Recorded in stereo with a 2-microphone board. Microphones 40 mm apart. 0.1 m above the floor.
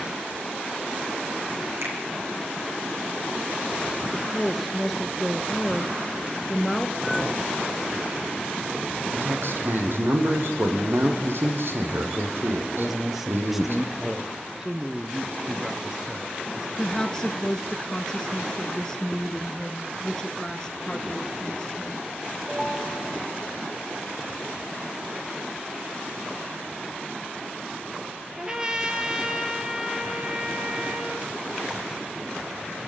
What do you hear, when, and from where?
1.8 s a finger snap: 70° right (ahead or behind), 5.5 m
4.1 s a woman speaking: centre (ahead or behind), 2.0 m
7.0 s a clink: 10° right (ahead or behind), 1.6 m
9.1 s a man speaking: 60° right (ahead or behind), 4.5 m
12.8 s a man speaking: 5° right (ahead or behind), 2.5 m
14.6 s a man speaking: 15° right (ahead or behind), 1.4 m
16.8 s a woman speaking: 15° left (ahead or behind), 1.4 m
22.5 s a ringtone: 5° right (ahead or behind), 3 m
28.4 s a trumpet: 20° right (ahead or behind), 1.8 m